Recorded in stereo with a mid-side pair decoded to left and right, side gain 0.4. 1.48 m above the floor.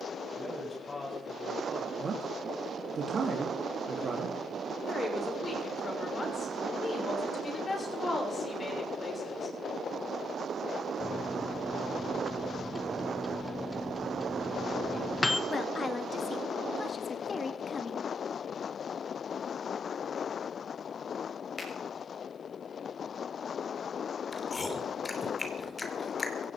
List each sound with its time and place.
0.3 s a man speaking: 30° left, 6.5 m
2.0 s a man speaking: 50° right, 2.5 m
4.9 s a woman speaking: 40° left, 6 m
11.0 s a microwave: 20° left, 1.5 m
15.5 s a woman speaking: 40° left, 2 m
21.6 s a finger snap: 45° left, 6 m
24.3 s chewing: 35° left, 3 m